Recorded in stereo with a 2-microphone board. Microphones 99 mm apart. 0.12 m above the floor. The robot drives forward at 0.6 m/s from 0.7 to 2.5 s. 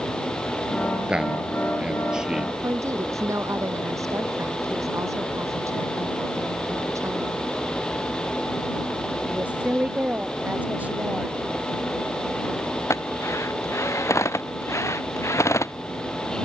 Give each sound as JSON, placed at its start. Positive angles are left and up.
{"t": 1.1, "sound": "a man speaking", "side_deg": -10}
{"t": 2.6, "sound": "a woman speaking", "side_deg": -30}
{"t": 9.3, "sound": "a woman speaking", "side_deg": -15}
{"t": 12.9, "sound": "a drill", "side_deg": 30}